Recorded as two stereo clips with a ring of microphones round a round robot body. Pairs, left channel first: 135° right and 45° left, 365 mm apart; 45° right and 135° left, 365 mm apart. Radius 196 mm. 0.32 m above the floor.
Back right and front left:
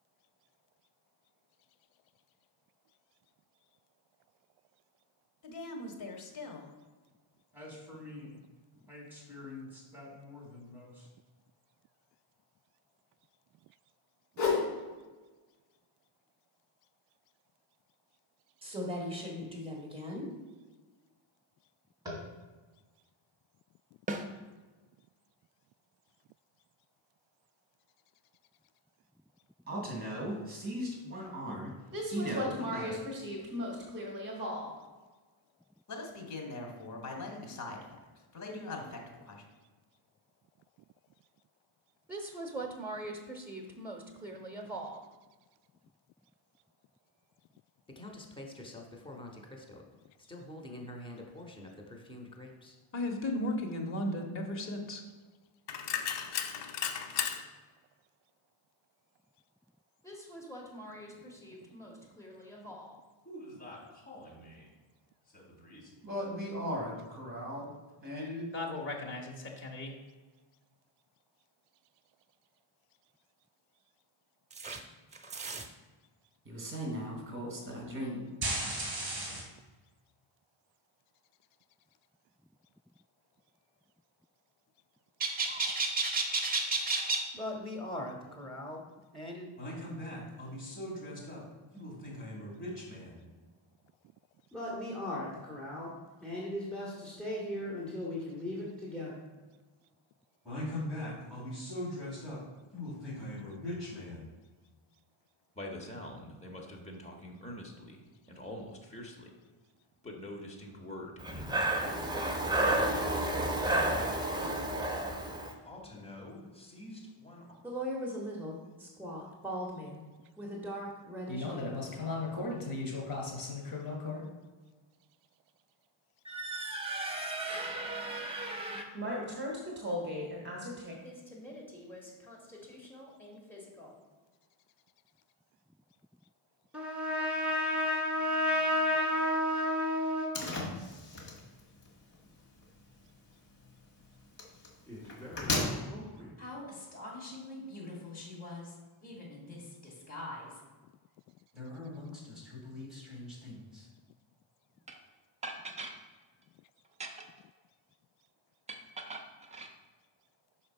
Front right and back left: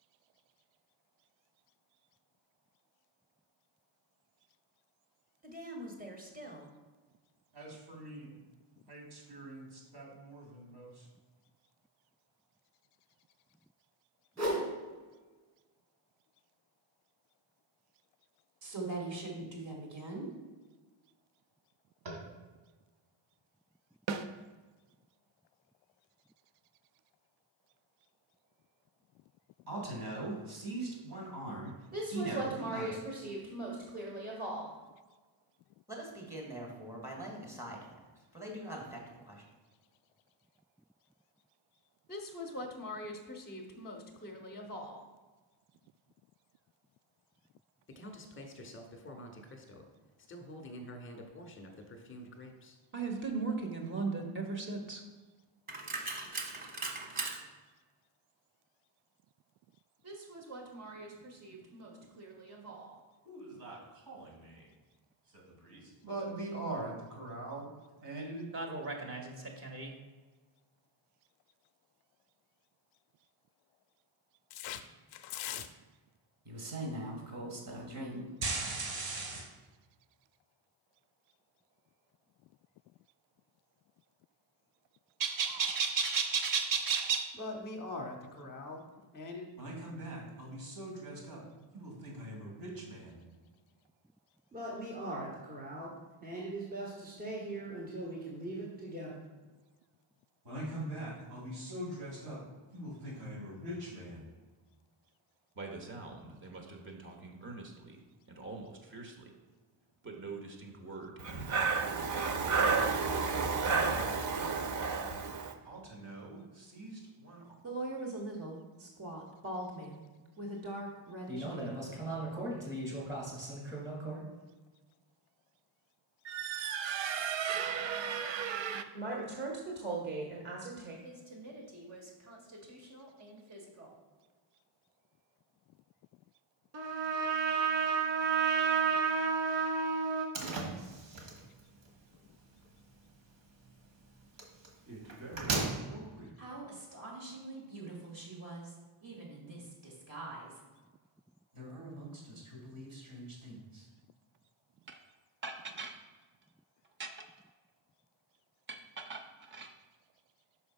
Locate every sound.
5.4 s a woman speaking: 160° right, 1.4 m
7.5 s a man speaking: 130° left, 2.5 m
14.4 s a whoosh: 175° right, 2.5 m
18.6 s a woman speaking: 115° left, 1.8 m
22.1 s tapping: 125° left, 1.9 m
24.1 s a snare drum: 110° left, 0.6 m
29.7 s a man speaking: 110° left, 3 m
31.9 s a woman speaking: 85° left, 1.3 m
35.9 s a man speaking: 145° right, 1.6 m
42.1 s a woman speaking: 30° right, 0.9 m
47.9 s a man speaking: 70° right, 1.0 m
52.9 s a woman speaking: 175° right, 1.1 m
55.7 s a dropped coin: 155° right, 0.8 m
60.0 s a woman speaking: 145° left, 1.4 m
63.2 s a man speaking: 160° left, 2.5 m
66.0 s a man speaking: 105° left, 2 m
68.5 s a man speaking: 175° left, 1.3 m
74.5 s tearing paper: 25° right, 0.5 m
76.5 s a man speaking: 95° left, 1.9 m
78.4 s frying: 105° left, 1.9 m
85.2 s a bird: 110° left, 0.7 m
87.3 s a man speaking: 45° right, 0.9 m
89.6 s a man speaking: 160° left, 2.5 m
94.5 s a man speaking: 140° left, 1.5 m
100.5 s a man speaking: 135° left, 3 m
105.5 s a man speaking: 165° left, 1.1 m
111.2 s breathing: 120° left, 0.7 m
115.7 s a man speaking: 155° left, 2.0 m
117.6 s a woman speaking: 125° left, 1.2 m
121.3 s a man speaking: 145° right, 2.5 m
126.2 s a squeak: 120° left, 0.5 m
128.9 s a woman speaking: 90° left, 1.2 m
131.0 s a woman speaking: 145° left, 2.0 m
136.7 s a trumpet: 130° left, 1.4 m
140.3 s a door slam: 165° left, 1.4 m
144.9 s a man speaking: 145° left, 1.7 m
146.4 s a woman speaking: 165° left, 2 m
151.5 s a man speaking: 135° left, 2.5 m
154.9 s dishes clattering: 105° left, 0.6 m